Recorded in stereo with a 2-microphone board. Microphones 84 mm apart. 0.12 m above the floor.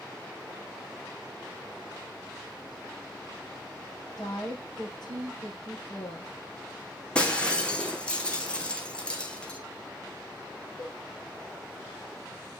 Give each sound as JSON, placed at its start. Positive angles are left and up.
{"t": 4.2, "sound": "a woman speaking", "side_deg": 60, "distance_m": 5.5}
{"t": 7.2, "sound": "breaking glass", "side_deg": 15, "distance_m": 1.5}
{"t": 10.8, "sound": "a cowbell", "side_deg": 75, "distance_m": 5.5}